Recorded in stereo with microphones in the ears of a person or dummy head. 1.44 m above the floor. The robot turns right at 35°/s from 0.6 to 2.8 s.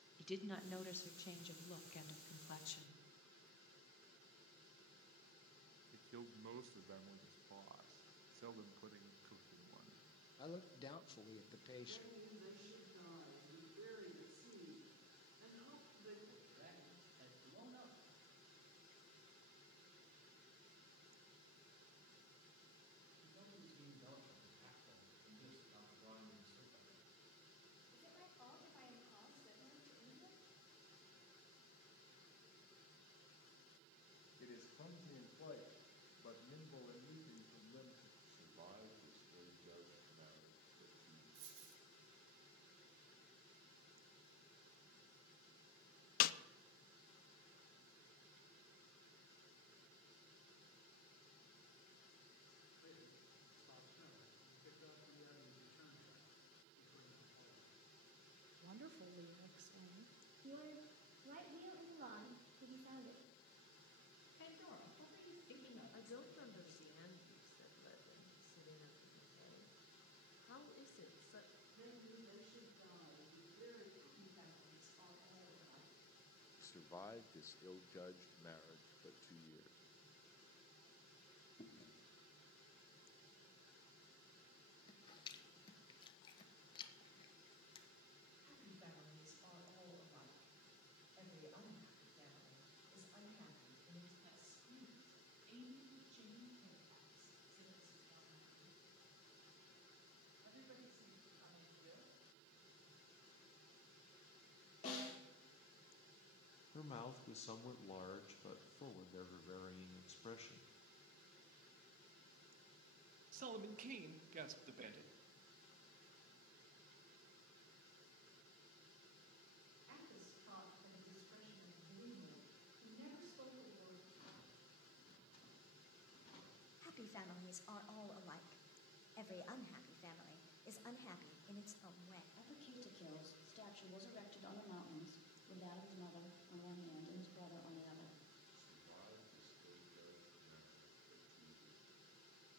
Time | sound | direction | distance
0.2 | a woman speaking | straight ahead | 1.6 m
5.9 | a man speaking | 55° right (ahead or behind) | 0.7 m
10.4 | a man speaking | 25° left (ahead or behind) | 0.8 m
11.8 | a woman speaking | 80° right | 5 m
16.3 | a man speaking | 55° right (ahead or behind) | 4 m
23.2 | a man speaking | 30° right (ahead or behind) | 5 m
27.9 | a woman speaking | 5° left (ahead or behind) | 4.5 m
34.4 | a man speaking | 50° left (ahead or behind) | 1.1 m
38.2 | a man speaking | 30° right (ahead or behind) | 1.7 m
41.4 | a dropped coin | 70° right (ahead or behind) | 2.5 m
46.2 | a snare drum | 50° left (ahead or behind) | 0.6 m
52.8 | a man speaking | 70° left (ahead or behind) | 3 m
58.6 | a woman speaking | 55° right (ahead or behind) | 0.9 m
60.4 | a woman speaking | 40° right (ahead or behind) | 2.5 m
64.4 | a woman speaking | 65° left (ahead or behind) | 2.5 m
65.9 | a woman speaking | 65° left (ahead or behind) | 1.5 m
71.7 | a woman speaking | 70° right (ahead or behind) | 3.5 m
74.0 | a woman speaking | 30° right (ahead or behind) | 7 m
76.6 | a man speaking | 15° left (ahead or behind) | 0.6 m
81.6 | chewing | 25° left (ahead or behind) | 1.2 m
88.4 | a woman speaking | 20° right (ahead or behind) | 7 m
94.2 | a woman speaking | 35° right (ahead or behind) | 7.5 m
100.4 | a woman speaking | 75° right (ahead or behind) | 2.5 m
104.8 | a snare drum | 40° left (ahead or behind) | 5 m
106.7 | a man speaking | 35° left (ahead or behind) | 0.7 m
113.3 | a man speaking | 50° right (ahead or behind) | 1.5 m
119.9 | a woman speaking | 80° right | 5.5 m
124.0 | a drawer | 30° left (ahead or behind) | 5.5 m
126.8 | a woman speaking | 20° left (ahead or behind) | 1.4 m
132.4 | a woman speaking | 35° left (ahead or behind) | 3 m
138.5 | a man speaking | 65° right (ahead or behind) | 3 m